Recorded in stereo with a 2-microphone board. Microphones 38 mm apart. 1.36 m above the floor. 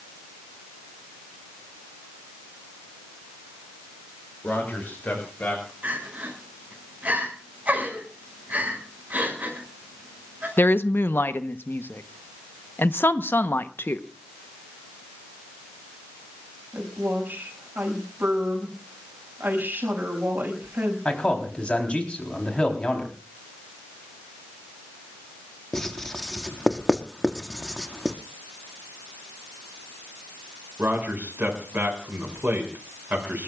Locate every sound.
4.4 s a man speaking: 55° left (ahead or behind), 6 m; by 5.7 s 50° left (ahead or behind), 8 m
5.8 s crying: 50° right (ahead or behind), 5.5 m
10.6 s a woman speaking: 75° left (ahead or behind), 0.9 m
16.7 s a woman speaking: 60° right (ahead or behind), 6 m
21.1 s a man speaking: 30° left (ahead or behind), 3.5 m
25.7 s writing: 10° left (ahead or behind), 0.9 m
30.8 s a man speaking: 55° right (ahead or behind), 6 m